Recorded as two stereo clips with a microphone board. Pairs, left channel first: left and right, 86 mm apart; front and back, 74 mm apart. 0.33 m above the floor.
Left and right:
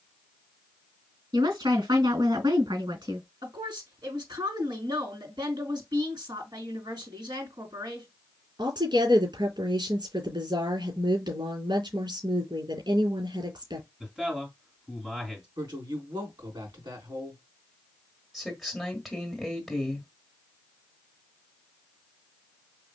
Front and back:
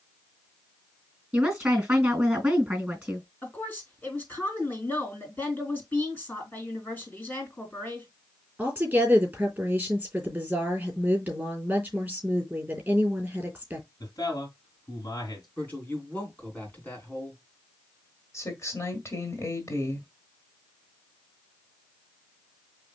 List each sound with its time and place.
1.3 s a woman speaking: 105° right, 3 m
3.4 s a woman speaking: 65° right, 4 m
8.6 s a woman speaking: 110° right, 3 m
14.0 s a man speaking: 5° right, 2.5 m
15.6 s a woman speaking: 65° right, 3.5 m
18.3 s a woman speaking: straight ahead, 1.8 m